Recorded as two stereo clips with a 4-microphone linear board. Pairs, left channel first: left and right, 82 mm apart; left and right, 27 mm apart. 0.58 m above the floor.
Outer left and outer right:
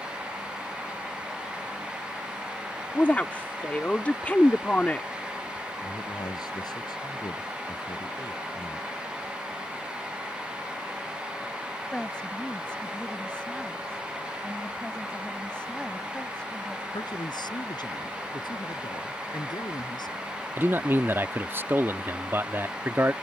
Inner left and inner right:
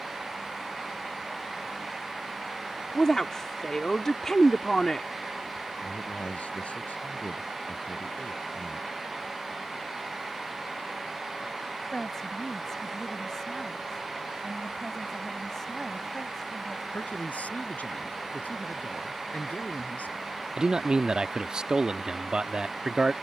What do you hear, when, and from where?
3.0 s a woman speaking: 20° left (ahead or behind)
5.8 s a man speaking: 55° left (ahead or behind)
11.9 s a woman speaking: 10° left (ahead or behind)
16.9 s a man speaking: 65° left (ahead or behind)
20.6 s a man speaking: 30° right (ahead or behind)